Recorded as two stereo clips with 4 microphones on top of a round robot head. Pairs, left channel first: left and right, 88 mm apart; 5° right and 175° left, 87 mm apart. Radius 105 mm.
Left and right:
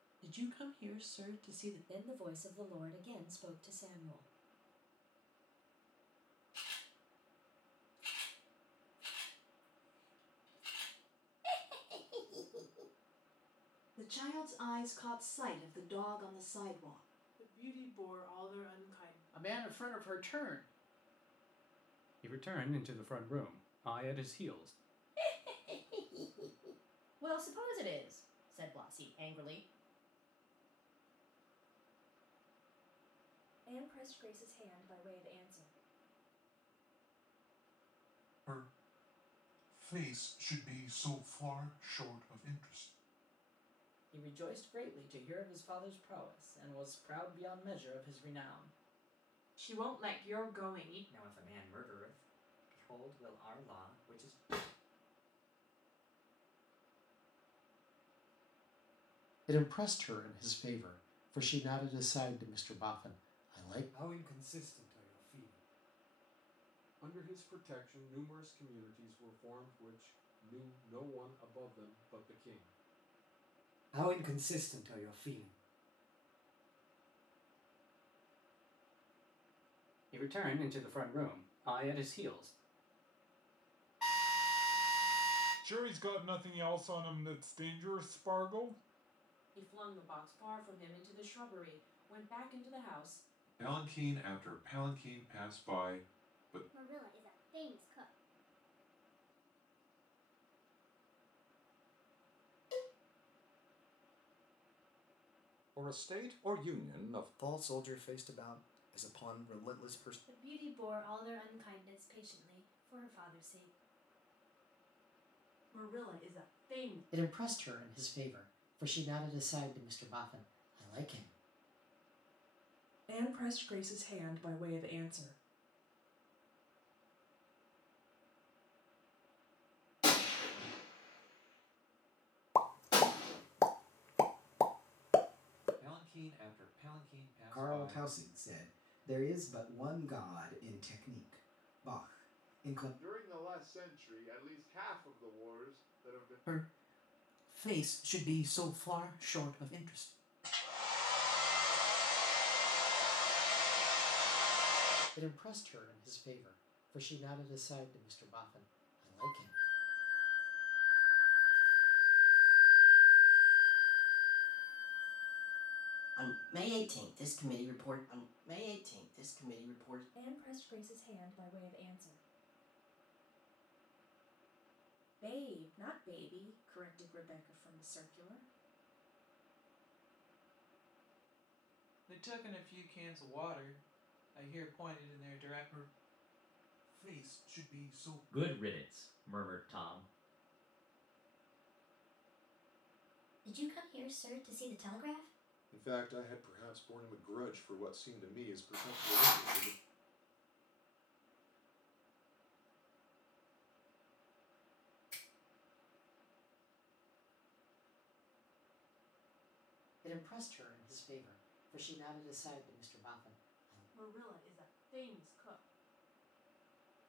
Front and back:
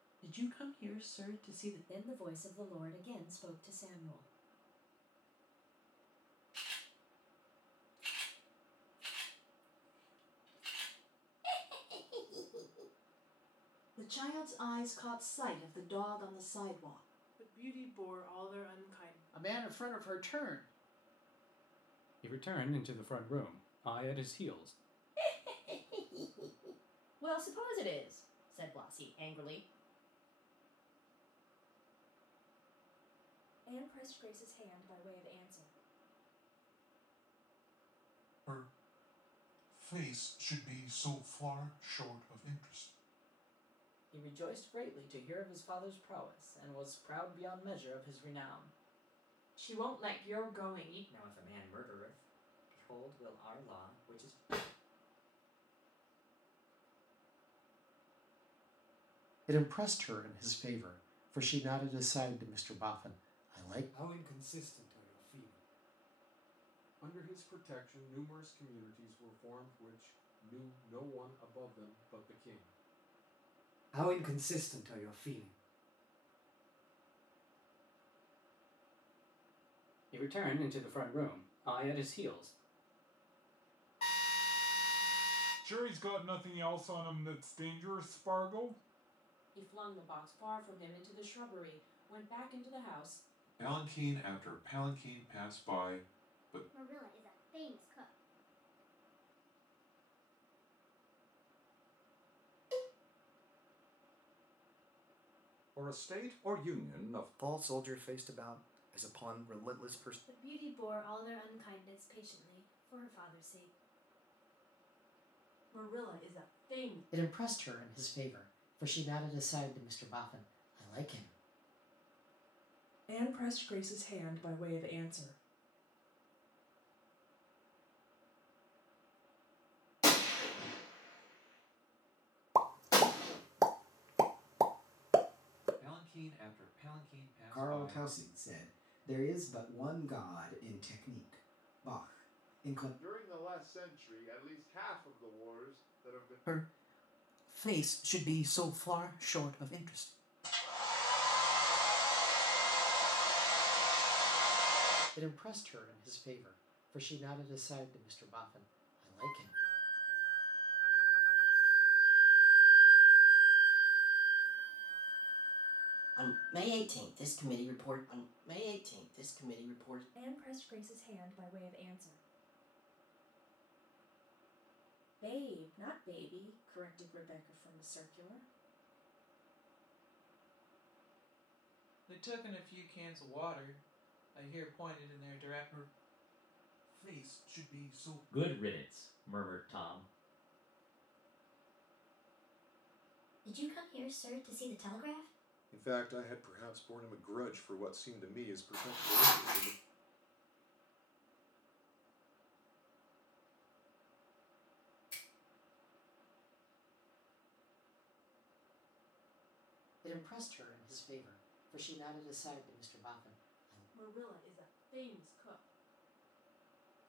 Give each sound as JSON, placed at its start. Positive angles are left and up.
{"t": 0.2, "sound": "a woman speaking", "azimuth_deg": -80, "distance_m": 0.6}
{"t": 1.9, "sound": "a woman speaking", "azimuth_deg": -75, "distance_m": 0.7}
{"t": 6.5, "sound": "a camera shutter", "azimuth_deg": 90, "distance_m": 0.5}
{"t": 11.4, "sound": "laughter", "azimuth_deg": -35, "distance_m": 1.5}
{"t": 14.0, "sound": "a woman speaking", "azimuth_deg": 5, "distance_m": 2.5}
{"t": 17.4, "sound": "a woman speaking", "azimuth_deg": 55, "distance_m": 1.0}
{"t": 19.3, "sound": "a woman speaking", "azimuth_deg": 25, "distance_m": 0.9}
{"t": 22.2, "sound": "a man speaking", "azimuth_deg": -10, "distance_m": 0.5}
{"t": 25.2, "sound": "laughter", "azimuth_deg": 40, "distance_m": 0.9}
{"t": 27.2, "sound": "a woman speaking", "azimuth_deg": -40, "distance_m": 0.9}
{"t": 33.7, "sound": "a woman speaking", "azimuth_deg": -15, "distance_m": 2.0}
{"t": 38.5, "sound": "a man speaking", "azimuth_deg": -10, "distance_m": 2.5}
{"t": 44.1, "sound": "a man speaking", "azimuth_deg": -5, "distance_m": 2.0}
{"t": 49.6, "sound": "a woman speaking", "azimuth_deg": -35, "distance_m": 2.5}
{"t": 51.1, "sound": "a man speaking", "azimuth_deg": 5, "distance_m": 1.6}
{"t": 54.5, "sound": "a drawer", "azimuth_deg": -80, "distance_m": 0.6}
{"t": 59.5, "sound": "a man speaking", "azimuth_deg": 120, "distance_m": 0.7}
{"t": 63.9, "sound": "a man speaking", "azimuth_deg": 20, "distance_m": 1.0}
{"t": 67.0, "sound": "a man speaking", "azimuth_deg": -50, "distance_m": 1.0}
{"t": 73.9, "sound": "a man speaking", "azimuth_deg": -95, "distance_m": 0.7}
{"t": 80.1, "sound": "a man speaking", "azimuth_deg": -40, "distance_m": 1.6}
{"t": 84.0, "sound": "a drill", "azimuth_deg": -5, "distance_m": 1.4}
{"t": 85.6, "sound": "a man speaking", "azimuth_deg": -130, "distance_m": 0.6}
{"t": 89.5, "sound": "a woman speaking", "azimuth_deg": 15, "distance_m": 1.7}
{"t": 93.6, "sound": "a man speaking", "azimuth_deg": -10, "distance_m": 1.6}
{"t": 96.7, "sound": "a woman speaking", "azimuth_deg": -105, "distance_m": 0.7}
{"t": 102.7, "sound": "a cowbell", "azimuth_deg": 120, "distance_m": 0.8}
{"t": 105.8, "sound": "a man speaking", "azimuth_deg": -120, "distance_m": 0.5}
{"t": 107.4, "sound": "a man speaking", "azimuth_deg": 100, "distance_m": 0.5}
{"t": 110.3, "sound": "a woman speaking", "azimuth_deg": -55, "distance_m": 1.2}
{"t": 115.7, "sound": "a woman speaking", "azimuth_deg": -15, "distance_m": 2.5}
{"t": 117.1, "sound": "a man speaking", "azimuth_deg": -50, "distance_m": 1.0}
{"t": 123.1, "sound": "a woman speaking", "azimuth_deg": -55, "distance_m": 1.1}
{"t": 130.0, "sound": "a gunshot", "azimuth_deg": 45, "distance_m": 1.1}
{"t": 132.6, "sound": "a pop", "azimuth_deg": 140, "distance_m": 0.5}
{"t": 135.8, "sound": "a man speaking", "azimuth_deg": -80, "distance_m": 0.8}
{"t": 137.5, "sound": "a man speaking", "azimuth_deg": -40, "distance_m": 1.4}
{"t": 143.0, "sound": "a man speaking", "azimuth_deg": -55, "distance_m": 1.1}
{"t": 146.5, "sound": "a man speaking", "azimuth_deg": 45, "distance_m": 0.6}
{"t": 150.4, "sound": "a hair dryer", "azimuth_deg": -20, "distance_m": 2.0}
{"t": 155.2, "sound": "a man speaking", "azimuth_deg": 100, "distance_m": 0.7}
{"t": 159.2, "sound": "a flute", "azimuth_deg": 135, "distance_m": 0.8}
{"t": 166.2, "sound": "a man speaking", "azimuth_deg": 0, "distance_m": 1.3}
{"t": 168.1, "sound": "a man speaking", "azimuth_deg": 25, "distance_m": 1.1}
{"t": 170.2, "sound": "a woman speaking", "azimuth_deg": 110, "distance_m": 1.0}
{"t": 175.2, "sound": "a woman speaking", "azimuth_deg": 10, "distance_m": 2.0}
{"t": 182.1, "sound": "a woman speaking", "azimuth_deg": 10, "distance_m": 1.5}
{"t": 185.7, "sound": "a man speaking", "azimuth_deg": -45, "distance_m": 1.2}
{"t": 188.3, "sound": "a man speaking", "azimuth_deg": -5, "distance_m": 0.7}
{"t": 193.4, "sound": "a woman speaking", "azimuth_deg": -55, "distance_m": 1.5}
{"t": 195.7, "sound": "a man speaking", "azimuth_deg": 55, "distance_m": 0.7}
{"t": 198.7, "sound": "a zipper", "azimuth_deg": -45, "distance_m": 2.0}
{"t": 205.1, "sound": "a finger snap", "azimuth_deg": 10, "distance_m": 1.6}
{"t": 210.0, "sound": "a man speaking", "azimuth_deg": 30, "distance_m": 1.4}
{"t": 213.9, "sound": "a woman speaking", "azimuth_deg": 0, "distance_m": 1.8}